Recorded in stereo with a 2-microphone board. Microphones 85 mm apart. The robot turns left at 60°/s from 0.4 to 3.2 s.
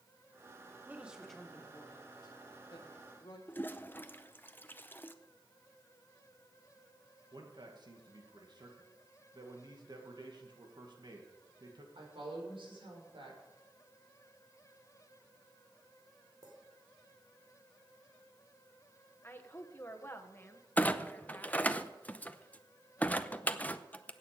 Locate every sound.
0.9 s a man speaking: 25° right (ahead or behind), 2 m; by 3.4 s 60° left (ahead or behind), 2 m
3.5 s a toilet flushing: 25° left (ahead or behind), 0.7 m
7.3 s a man speaking: 55° right (ahead or behind), 2.5 m
11.9 s a woman speaking: 80° right, 5.5 m
16.4 s a clink: 50° right (ahead or behind), 4 m
19.2 s a woman speaking: 25° left (ahead or behind), 1.6 m
20.8 s a clunk: 20° left (ahead or behind), 0.7 m